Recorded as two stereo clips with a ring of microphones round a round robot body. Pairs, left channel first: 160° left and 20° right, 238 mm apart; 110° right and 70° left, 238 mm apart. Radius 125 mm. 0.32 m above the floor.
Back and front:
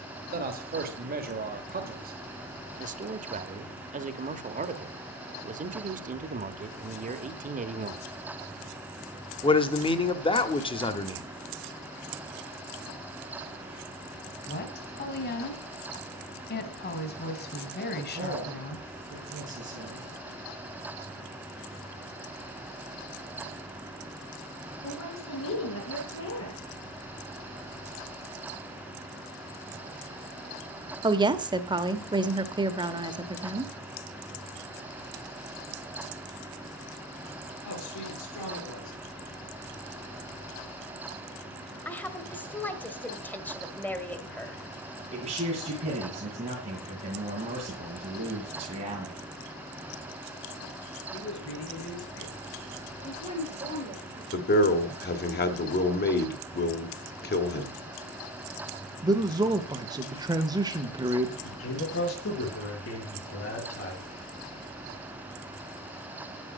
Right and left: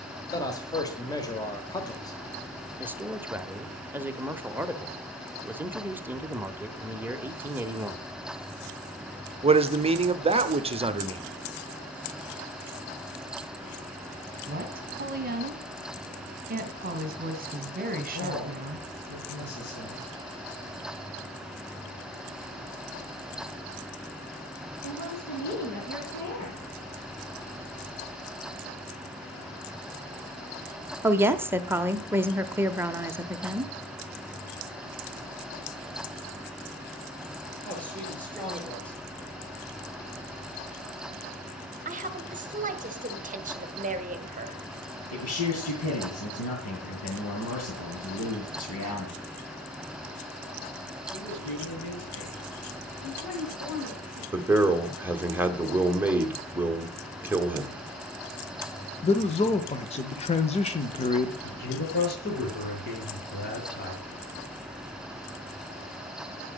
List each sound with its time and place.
0.3 s a man speaking: 45° right, 1.5 m
2.8 s a man speaking: 10° right, 1.0 m
9.4 s a man speaking: 110° left, 1.0 m
14.5 s a woman speaking: 115° left, 1.6 m
18.1 s a man speaking: 85° right, 4.5 m
24.8 s a woman speaking: 165° right, 3.5 m
31.0 s a woman speaking: 5° left, 0.9 m
37.6 s a man speaking: 165° left, 5.5 m
41.9 s a woman speaking: 80° left, 1.3 m
45.1 s a man speaking: 90° right, 3 m
51.1 s a man speaking: 155° right, 5.5 m
53.0 s a woman speaking: 100° right, 8 m
54.3 s a man speaking: 145° left, 1.5 m
59.0 s a man speaking: 80° right, 0.9 m
61.4 s a man speaking: 165° right, 6.5 m